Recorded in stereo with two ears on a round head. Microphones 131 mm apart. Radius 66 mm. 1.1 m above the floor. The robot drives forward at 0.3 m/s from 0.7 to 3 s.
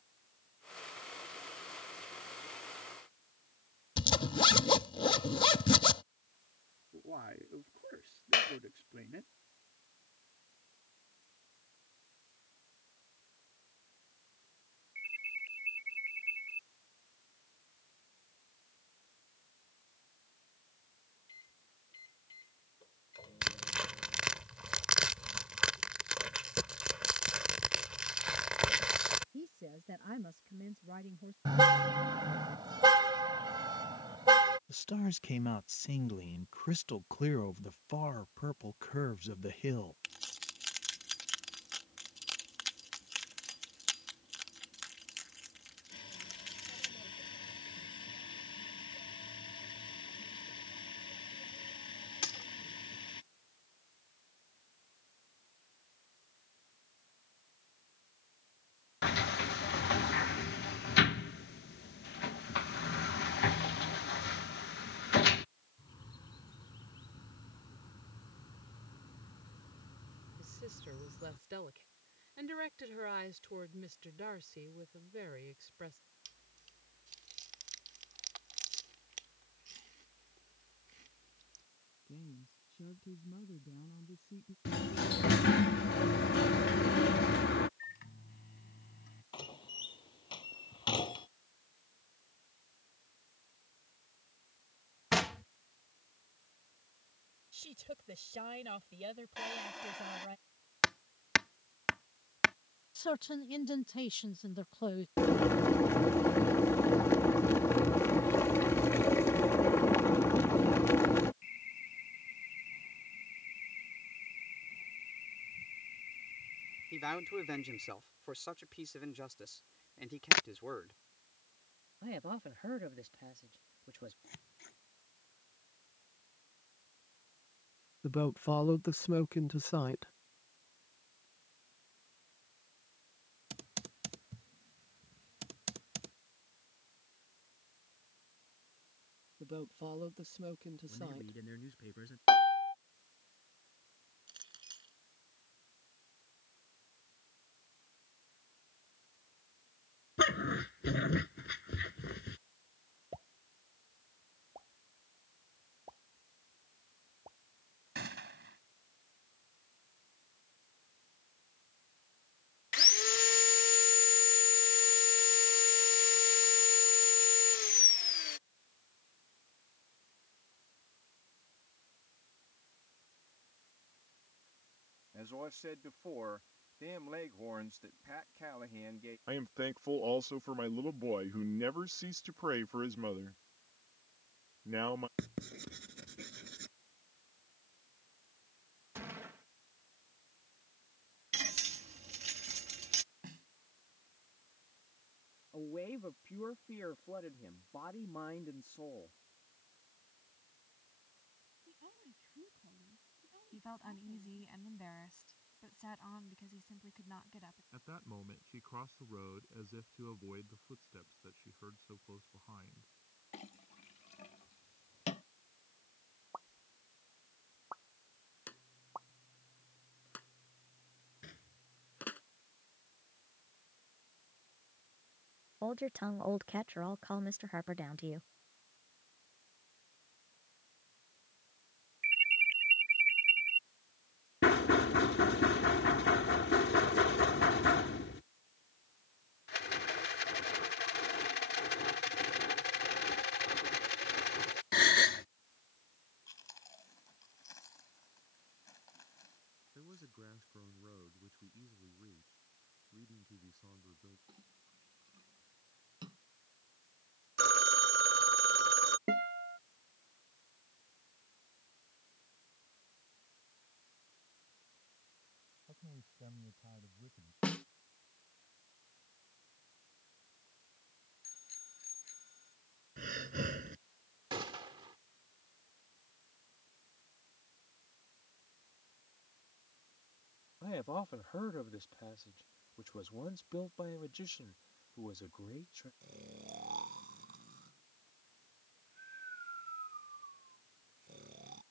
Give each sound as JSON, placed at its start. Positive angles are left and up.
{"t": 4.0, "sound": "a zipper", "side_deg": 35}
{"t": 6.9, "sound": "a man speaking", "side_deg": -70}
{"t": 8.3, "sound": "a clap", "side_deg": 65}
{"t": 14.9, "sound": "an alarm", "side_deg": -10}
{"t": 21.3, "sound": "a microwave", "side_deg": 30}
{"t": 23.4, "sound": "tearing paper", "side_deg": -5}
{"t": 29.3, "sound": "a woman speaking", "side_deg": -55}
{"t": 31.4, "sound": "a car horn", "side_deg": -30}
{"t": 34.7, "sound": "a man speaking", "side_deg": 45}
{"t": 40.0, "sound": "keys jangling", "side_deg": 0}
{"t": 45.9, "sound": "crushing", "side_deg": 35}
{"t": 52.2, "sound": "a dropped coin", "side_deg": 35}
{"t": 59.0, "sound": "a sliding door", "side_deg": 75}
{"t": 65.8, "sound": "a bird", "side_deg": 30}
{"t": 70.4, "sound": "a woman speaking", "side_deg": -75}
{"t": 76.2, "sound": "chewing", "side_deg": -55}
{"t": 82.1, "sound": "a woman speaking", "side_deg": 40}
{"t": 84.7, "sound": "a sliding door", "side_deg": 80}
{"t": 87.8, "sound": "a microwave", "side_deg": 60}
{"t": 89.3, "sound": "a door slam", "side_deg": 35}
{"t": 95.1, "sound": "knocking", "side_deg": 0}
{"t": 97.5, "sound": "a woman speaking", "side_deg": -45}
{"t": 99.4, "sound": "a drawer", "side_deg": 0}
{"t": 100.8, "sound": "hammering", "side_deg": 0}
{"t": 103.0, "sound": "a man speaking", "side_deg": 35}
{"t": 105.2, "sound": "boiling", "side_deg": 15}
{"t": 111.4, "sound": "an alarm", "side_deg": 55}
{"t": 116.9, "sound": "a man speaking", "side_deg": 0}
{"t": 120.3, "sound": "tearing paper", "side_deg": 65}
{"t": 122.0, "sound": "a man speaking", "side_deg": -60}
{"t": 124.2, "sound": "scissors", "side_deg": 75}
{"t": 128.0, "sound": "a woman speaking", "side_deg": 15}
{"t": 133.5, "sound": "typing on a keyboard", "side_deg": -40}
{"t": 139.4, "sound": "a woman speaking", "side_deg": -40}
{"t": 140.9, "sound": "a man speaking", "side_deg": 85}
{"t": 142.3, "sound": "a piano", "side_deg": 35}
{"t": 144.3, "sound": "a clink", "side_deg": -30}
{"t": 150.2, "sound": "a dog barking", "side_deg": 85}
{"t": 153.1, "sound": "a pop", "side_deg": -35}
{"t": 157.9, "sound": "a gunshot", "side_deg": -80}
{"t": 162.7, "sound": "sawing", "side_deg": 65}
{"t": 175.1, "sound": "a man speaking", "side_deg": -20}
{"t": 179.3, "sound": "a man speaking", "side_deg": -25}
{"t": 185.2, "sound": "writing", "side_deg": -80}
{"t": 188.9, "sound": "a gunshot", "side_deg": -15}
{"t": 191.3, "sound": "cutlery clinking", "side_deg": -45}
{"t": 193.2, "sound": "a snare drum", "side_deg": -65}
{"t": 195.5, "sound": "a woman speaking", "side_deg": 15}
{"t": 201.7, "sound": "a woman speaking", "side_deg": -60}
{"t": 203.5, "sound": "a woman speaking", "side_deg": 5}
{"t": 207.7, "sound": "a man speaking", "side_deg": -20}
{"t": 213.3, "sound": "a clink", "side_deg": 50}
{"t": 216.3, "sound": "a pop", "side_deg": -15}
{"t": 218.5, "sound": "a drawer", "side_deg": 10}
{"t": 221.2, "sound": "knocking", "side_deg": 60}
{"t": 225.6, "sound": "a woman speaking", "side_deg": -10}
{"t": 232.0, "sound": "an alarm", "side_deg": -60}
{"t": 234.4, "sound": "knocking", "side_deg": 85}
{"t": 239.5, "sound": "a rattle", "side_deg": 70}
{"t": 244.7, "sound": "a gasp", "side_deg": 70}
{"t": 246.3, "sound": "chewing", "side_deg": 20}
{"t": 249.8, "sound": "a man speaking", "side_deg": -25}
{"t": 254.3, "sound": "a clink", "side_deg": -30}
{"t": 257.4, "sound": "a phone ringing", "side_deg": -75}
{"t": 259.1, "sound": "a guitar", "side_deg": -70}
{"t": 265.7, "sound": "a man speaking", "side_deg": -40}
{"t": 267.4, "sound": "a snare drum", "side_deg": 10}
{"t": 271.2, "sound": "a bicycle bell", "side_deg": 45}
{"t": 273.0, "sound": "breathing", "side_deg": -60}
{"t": 274.3, "sound": "a gunshot", "side_deg": -30}
{"t": 280.6, "sound": "a man speaking", "side_deg": 30}
{"t": 286.0, "sound": "snoring", "side_deg": -70}